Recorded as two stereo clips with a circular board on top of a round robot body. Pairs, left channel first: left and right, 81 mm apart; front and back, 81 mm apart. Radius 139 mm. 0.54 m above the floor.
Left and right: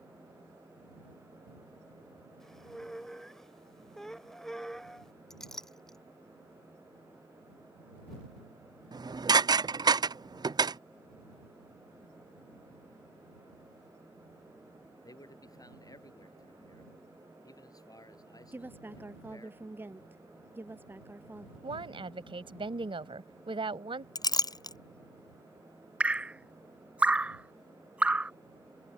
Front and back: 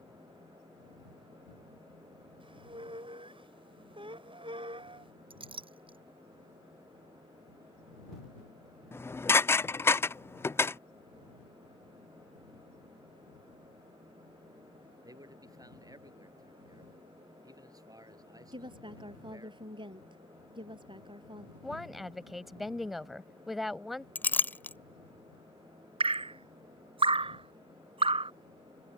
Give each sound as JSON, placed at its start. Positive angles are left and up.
{"t": 2.4, "sound": "a squeak", "azimuth_deg": 175}
{"t": 5.3, "sound": "a clink", "azimuth_deg": 175}
{"t": 8.9, "sound": "dishes clattering", "azimuth_deg": -60}
{"t": 15.0, "sound": "a man speaking", "azimuth_deg": 135}
{"t": 18.5, "sound": "a woman speaking", "azimuth_deg": -155}
{"t": 21.6, "sound": "a woman speaking", "azimuth_deg": -90}
{"t": 24.1, "sound": "a clink", "azimuth_deg": 65}
{"t": 26.0, "sound": "dripping", "azimuth_deg": -165}